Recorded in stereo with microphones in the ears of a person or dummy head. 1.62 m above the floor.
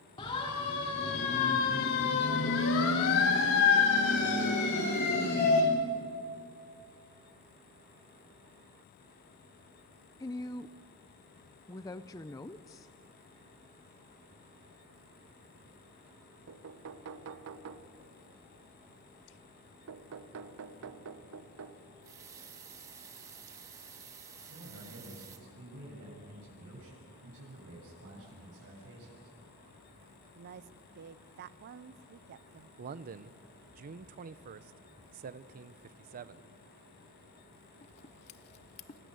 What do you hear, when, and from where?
0.2 s a siren: 25° left (ahead or behind), 3.5 m; by 5.6 s 45° left (ahead or behind), 4 m
10.2 s a woman speaking: 20° left (ahead or behind), 0.6 m
16.5 s knocking: 65° right (ahead or behind), 1.2 m
22.0 s a running tap: 15° right (ahead or behind), 1.9 m
24.4 s a man speaking: 75° right (ahead or behind), 7.5 m
30.4 s a woman speaking: 50° right (ahead or behind), 0.8 m
32.8 s a man speaking: 45° right (ahead or behind), 0.8 m
37.8 s scissors: 35° left (ahead or behind), 0.8 m